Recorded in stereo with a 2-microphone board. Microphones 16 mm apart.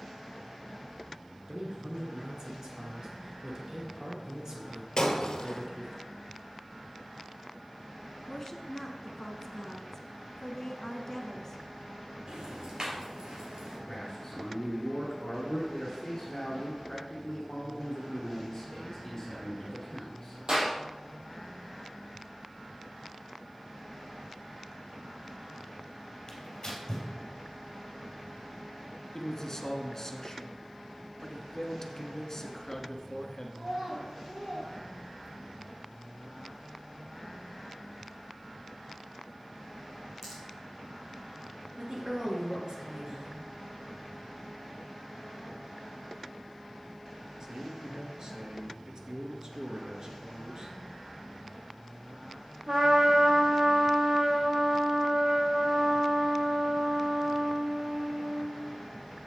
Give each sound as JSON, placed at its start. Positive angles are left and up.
{"t": 1.5, "sound": "a man speaking", "side_deg": -40, "distance_m": 2.5}
{"t": 5.0, "sound": "breaking glass", "side_deg": 60, "distance_m": 1.3}
{"t": 8.3, "sound": "a woman speaking", "side_deg": 25, "distance_m": 1.1}
{"t": 12.3, "sound": "ticking", "side_deg": -60, "distance_m": 3.0}
{"t": 13.9, "sound": "a man speaking", "side_deg": 25, "distance_m": 3.5}
{"t": 20.5, "sound": "a clap", "side_deg": -45, "distance_m": 4.0}
{"t": 26.3, "sound": "tearing paper", "side_deg": 40, "distance_m": 2.5}
{"t": 29.1, "sound": "a man speaking", "side_deg": 30, "distance_m": 1.2}
{"t": 33.5, "sound": "a child speaking", "side_deg": -10, "distance_m": 2.5}
{"t": 40.2, "sound": "a pop", "side_deg": -25, "distance_m": 3.5}
{"t": 41.8, "sound": "a woman speaking", "side_deg": -50, "distance_m": 2.5}
{"t": 47.4, "sound": "a man speaking", "side_deg": -50, "distance_m": 1.7}
{"t": 52.7, "sound": "a trumpet", "side_deg": -55, "distance_m": 2.5}